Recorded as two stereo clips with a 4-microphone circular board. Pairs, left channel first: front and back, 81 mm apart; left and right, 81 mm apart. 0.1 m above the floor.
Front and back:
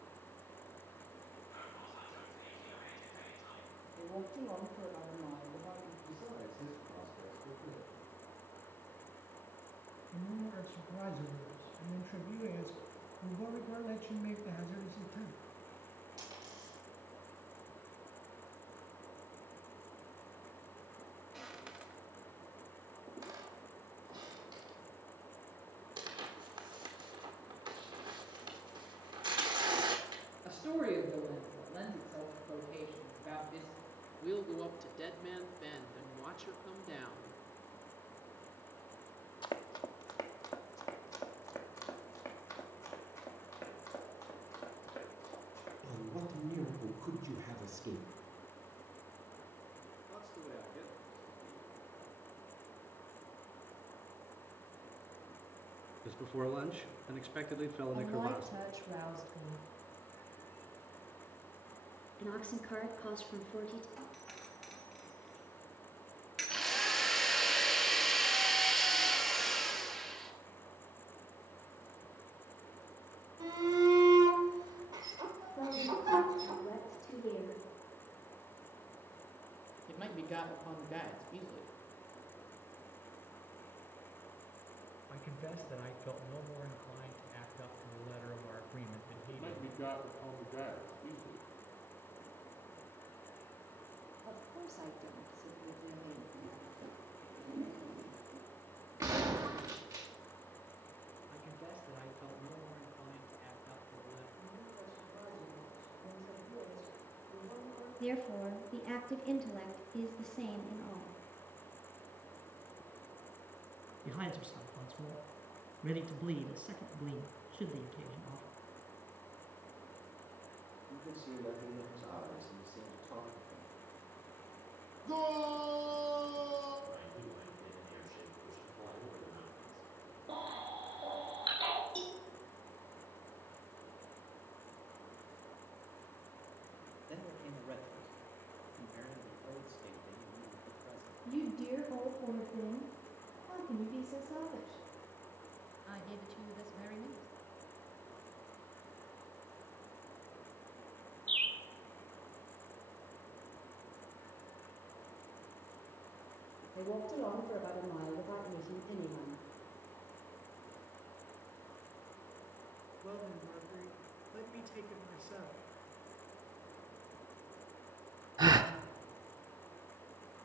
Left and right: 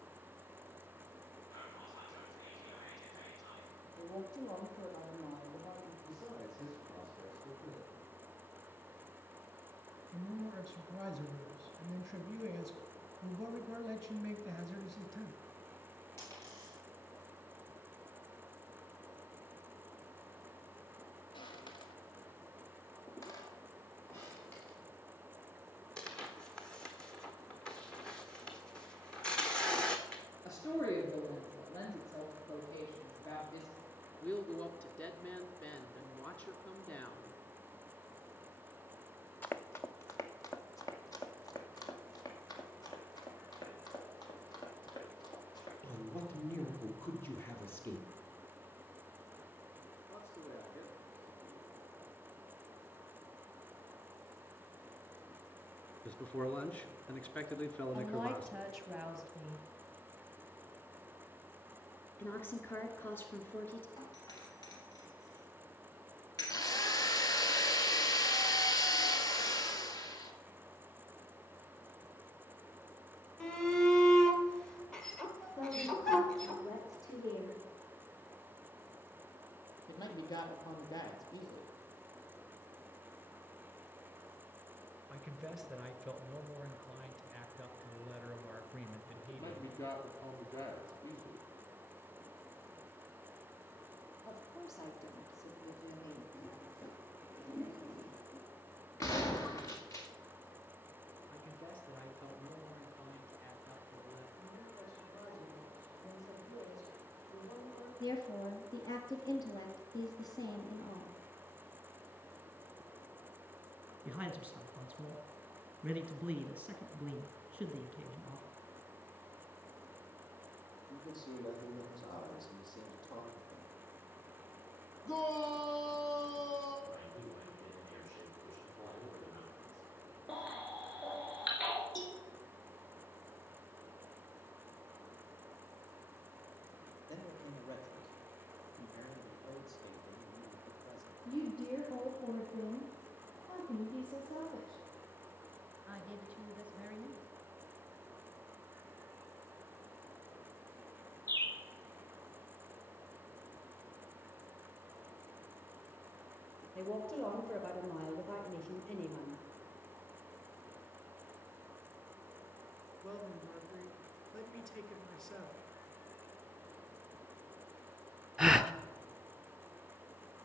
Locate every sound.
1.5 s whispering: 45° left, 4.5 m
4.0 s a woman speaking: 110° left, 2.5 m
6.0 s a man speaking: straight behind, 6.5 m
10.1 s a man speaking: 15° right, 1.3 m
16.2 s a dropped coin: 145° left, 6 m
21.3 s footsteps: 95° left, 2 m; by 26.4 s 165° left, 5.5 m
26.0 s tearing paper: 165° left, 1.4 m
30.4 s a woman speaking: 115° left, 2.5 m
34.2 s a woman speaking: 70° left, 1.2 m
39.4 s running footsteps: 20° left, 0.7 m; by 45.7 s 55° left, 4.5 m
45.8 s a man speaking: 145° left, 2.5 m
50.1 s a man speaking: 85° left, 1.6 m
56.0 s a man speaking: 130° left, 1.1 m
57.9 s a woman speaking: 175° right, 1.8 m
62.2 s a woman speaking: 55° left, 1.5 m
64.0 s a doorbell: 85° left, 3 m
66.5 s a drill: 85° left, 1.4 m
73.4 s a shout: 170° left, 2 m
75.6 s a woman speaking: 45° left, 5.5 m
79.9 s a man speaking: 75° left, 2.0 m
85.1 s a man speaking: 10° right, 1.1 m
89.3 s a man speaking: 50° left, 2 m
94.2 s a woman speaking: 135° left, 2.5 m
96.3 s a toilet flushing: 160° left, 6 m
99.0 s a gunshot: 135° left, 2.0 m
101.3 s a man speaking: 130° left, 1.7 m
104.4 s a man speaking: 135° left, 6 m
108.0 s a woman speaking: 75° left, 1.9 m
114.0 s a man speaking: 130° right, 1.3 m
120.9 s a man speaking: 115° left, 3 m
125.0 s a shout: 135° left, 4 m
126.8 s a man speaking: 150° left, 6 m
130.3 s a baby crying: 175° right, 4 m
131.9 s a cowbell: 70° left, 3 m
137.1 s a man speaking: 120° left, 2 m
141.2 s a woman speaking: 95° left, 3.5 m
145.9 s a woman speaking: 115° right, 1.1 m
151.3 s a bird: 55° left, 1.2 m
156.8 s a woman speaking: 15° left, 2.0 m
163.0 s a man speaking: 150° left, 1.3 m
168.4 s a gasp: 170° right, 0.6 m